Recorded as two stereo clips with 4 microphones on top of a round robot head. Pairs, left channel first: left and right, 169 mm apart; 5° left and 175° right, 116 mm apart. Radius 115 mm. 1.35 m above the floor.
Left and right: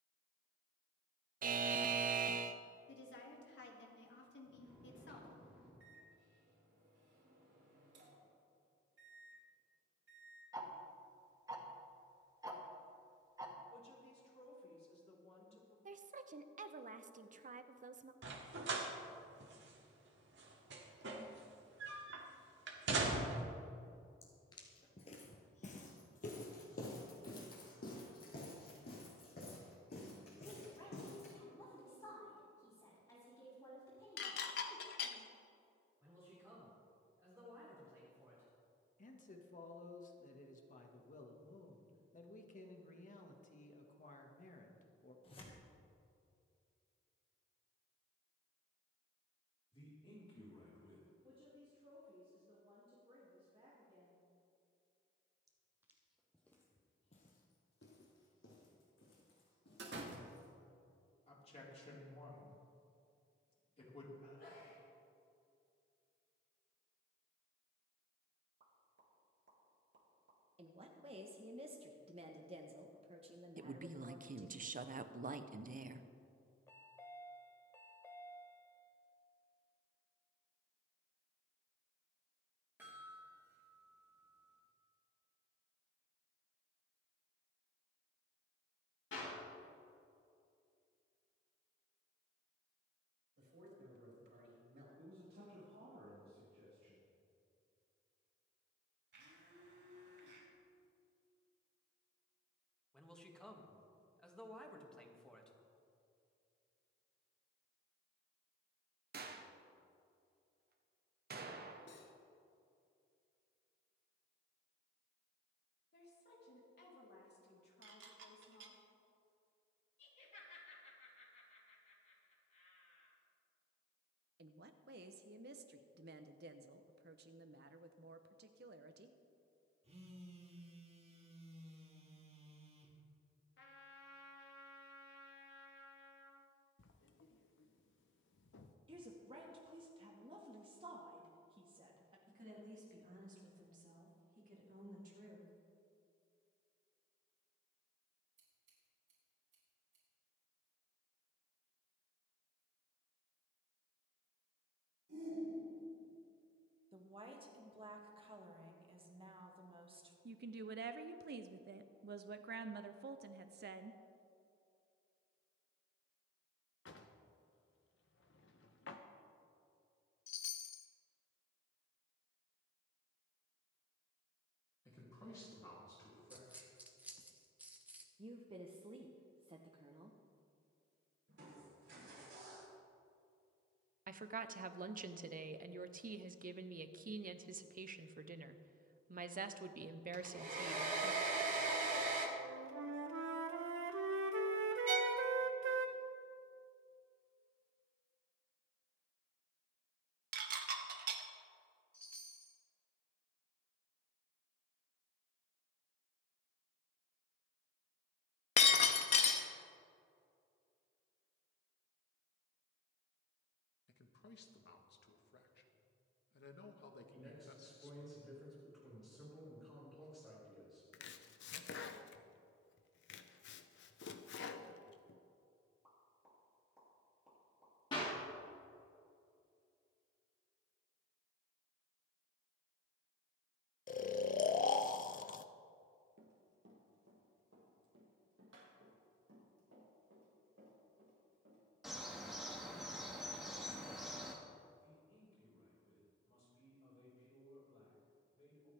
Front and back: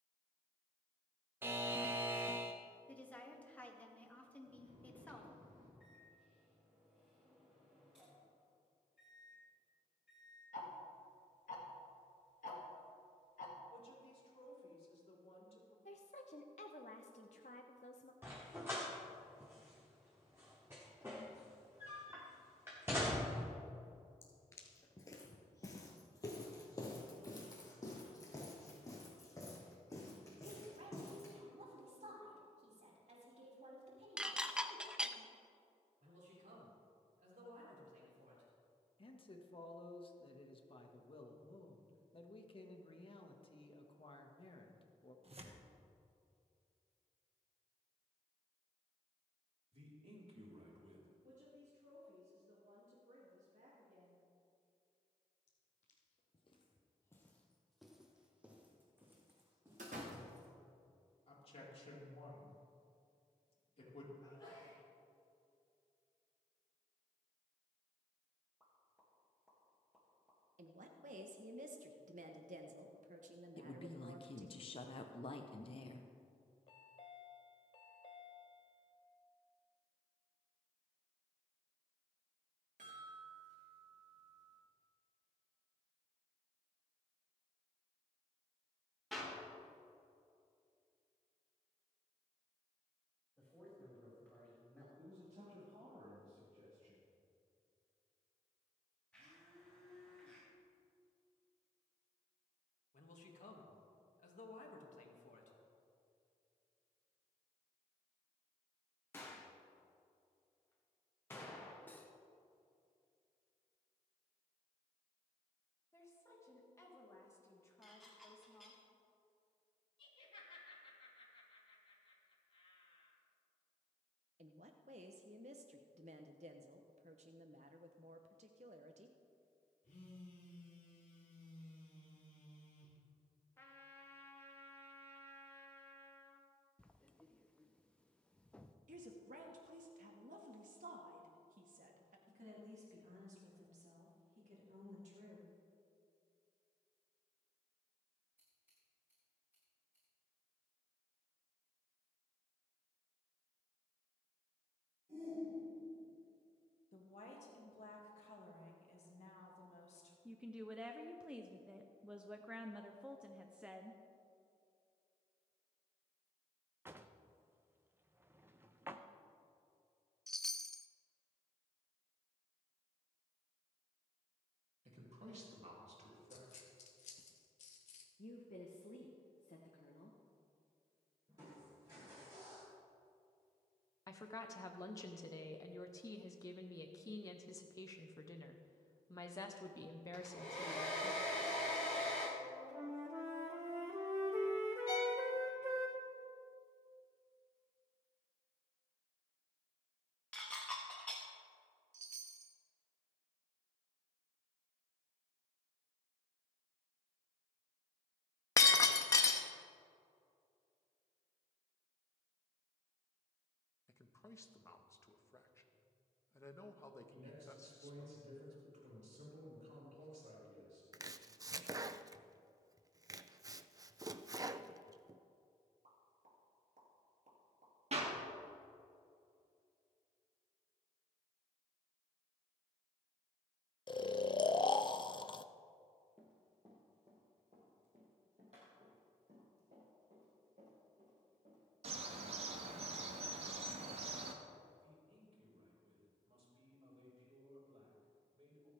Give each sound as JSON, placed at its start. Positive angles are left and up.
{"t": 1.4, "sound": "a buzzer", "azimuth_deg": -110, "distance_m": 0.7}
{"t": 2.9, "sound": "a woman speaking", "azimuth_deg": 80, "distance_m": 2.5}
{"t": 4.4, "sound": "snoring", "azimuth_deg": -175, "distance_m": 3.0}
{"t": 5.8, "sound": "a microwave", "azimuth_deg": -90, "distance_m": 6.0}
{"t": 10.5, "sound": "ticking", "azimuth_deg": -20, "distance_m": 2.0}
{"t": 13.7, "sound": "a woman speaking", "azimuth_deg": 35, "distance_m": 4.5}
{"t": 15.8, "sound": "a woman speaking", "azimuth_deg": -45, "distance_m": 0.8}
{"t": 18.2, "sound": "a dog barking", "azimuth_deg": -95, "distance_m": 1.3}
{"t": 24.2, "sound": "footsteps", "azimuth_deg": 40, "distance_m": 1.4}
{"t": 30.4, "sound": "a woman speaking", "azimuth_deg": 165, "distance_m": 5.0}
{"t": 34.2, "sound": "dishes clattering", "azimuth_deg": 105, "distance_m": 0.7}
{"t": 36.0, "sound": "a man speaking", "azimuth_deg": -165, "distance_m": 4.5}
{"t": 39.0, "sound": "a man speaking", "azimuth_deg": 45, "distance_m": 1.7}
{"t": 45.2, "sound": "tearing paper", "azimuth_deg": 150, "distance_m": 1.7}
{"t": 49.7, "sound": "a man speaking", "azimuth_deg": 155, "distance_m": 4.0}
{"t": 51.2, "sound": "a woman speaking", "azimuth_deg": -155, "distance_m": 2.5}
{"t": 55.5, "sound": "footsteps", "azimuth_deg": -20, "distance_m": 2.5}
{"t": 59.8, "sound": "a door slam", "azimuth_deg": -130, "distance_m": 1.4}
{"t": 61.3, "sound": "a man speaking", "azimuth_deg": 35, "distance_m": 4.5}
{"t": 64.2, "sound": "a sneeze", "azimuth_deg": 55, "distance_m": 4.5}
{"t": 68.6, "sound": "a pop", "azimuth_deg": -90, "distance_m": 2.0}
{"t": 70.6, "sound": "a woman speaking", "azimuth_deg": -155, "distance_m": 1.1}
{"t": 73.6, "sound": "a woman speaking", "azimuth_deg": -50, "distance_m": 0.8}
{"t": 76.7, "sound": "a chime", "azimuth_deg": 20, "distance_m": 1.4}
{"t": 82.8, "sound": "a chime", "azimuth_deg": -170, "distance_m": 4.0}
{"t": 89.1, "sound": "a clap", "azimuth_deg": 95, "distance_m": 4.5}
{"t": 93.4, "sound": "a man speaking", "azimuth_deg": -80, "distance_m": 4.5}
{"t": 95.0, "sound": "a man speaking", "azimuth_deg": -130, "distance_m": 4.5}
{"t": 99.1, "sound": "a blender", "azimuth_deg": -80, "distance_m": 5.0}
{"t": 102.9, "sound": "a man speaking", "azimuth_deg": 5, "distance_m": 2.0}
{"t": 109.1, "sound": "a gunshot", "azimuth_deg": -70, "distance_m": 1.2}
{"t": 111.9, "sound": "cutlery clinking", "azimuth_deg": 75, "distance_m": 1.4}
{"t": 115.9, "sound": "a woman speaking", "azimuth_deg": 70, "distance_m": 3.5}
{"t": 117.8, "sound": "dishes clattering", "azimuth_deg": -85, "distance_m": 1.2}
{"t": 120.0, "sound": "laughter", "azimuth_deg": 45, "distance_m": 5.0}
{"t": 124.4, "sound": "a woman speaking", "azimuth_deg": -130, "distance_m": 0.7}
{"t": 129.8, "sound": "a phone buzzing", "azimuth_deg": -40, "distance_m": 1.8}
{"t": 133.6, "sound": "a trumpet", "azimuth_deg": 75, "distance_m": 1.8}
{"t": 136.8, "sound": "writing", "azimuth_deg": 85, "distance_m": 0.8}
{"t": 138.9, "sound": "a woman speaking", "azimuth_deg": -155, "distance_m": 1.6}
{"t": 142.3, "sound": "a woman speaking", "azimuth_deg": -140, "distance_m": 3.0}
{"t": 148.4, "sound": "scissors", "azimuth_deg": -95, "distance_m": 5.5}
{"t": 155.1, "sound": "a shout", "azimuth_deg": -120, "distance_m": 4.0}
{"t": 156.9, "sound": "a woman speaking", "azimuth_deg": -30, "distance_m": 2.0}
{"t": 160.2, "sound": "a woman speaking", "azimuth_deg": -95, "distance_m": 0.6}
{"t": 166.8, "sound": "a drawer", "azimuth_deg": 115, "distance_m": 0.6}
{"t": 170.3, "sound": "a chime", "azimuth_deg": 90, "distance_m": 0.8}
{"t": 174.8, "sound": "a man speaking", "azimuth_deg": 165, "distance_m": 3.0}
{"t": 176.3, "sound": "a dropped coin", "azimuth_deg": -10, "distance_m": 1.0}
{"t": 178.2, "sound": "a woman speaking", "azimuth_deg": -30, "distance_m": 1.0}
{"t": 181.3, "sound": "crushing", "azimuth_deg": -110, "distance_m": 6.0}
{"t": 184.1, "sound": "a woman speaking", "azimuth_deg": -60, "distance_m": 0.8}
{"t": 190.1, "sound": "a hair dryer", "azimuth_deg": -55, "distance_m": 1.7}
{"t": 192.4, "sound": "a flute", "azimuth_deg": -100, "distance_m": 0.9}
{"t": 194.9, "sound": "a violin", "azimuth_deg": -65, "distance_m": 0.6}
{"t": 200.3, "sound": "dishes clattering", "azimuth_deg": -80, "distance_m": 0.8}
{"t": 201.9, "sound": "a chime", "azimuth_deg": 175, "distance_m": 1.3}
{"t": 208.6, "sound": "breaking glass", "azimuth_deg": 55, "distance_m": 0.8}
{"t": 213.9, "sound": "a man speaking", "azimuth_deg": 70, "distance_m": 1.3}
{"t": 217.1, "sound": "a man speaking", "azimuth_deg": 180, "distance_m": 5.5}
{"t": 220.9, "sound": "chopping", "azimuth_deg": 120, "distance_m": 0.6}
{"t": 225.8, "sound": "a pop", "azimuth_deg": -175, "distance_m": 2.5}
{"t": 227.9, "sound": "a clap", "azimuth_deg": 160, "distance_m": 2.5}
{"t": 233.9, "sound": "snoring", "azimuth_deg": 50, "distance_m": 0.6}
{"t": 236.2, "sound": "running footsteps", "azimuth_deg": -90, "distance_m": 2.0}
{"t": 241.8, "sound": "a bird", "azimuth_deg": 180, "distance_m": 0.9}
{"t": 244.8, "sound": "a man speaking", "azimuth_deg": 150, "distance_m": 5.0}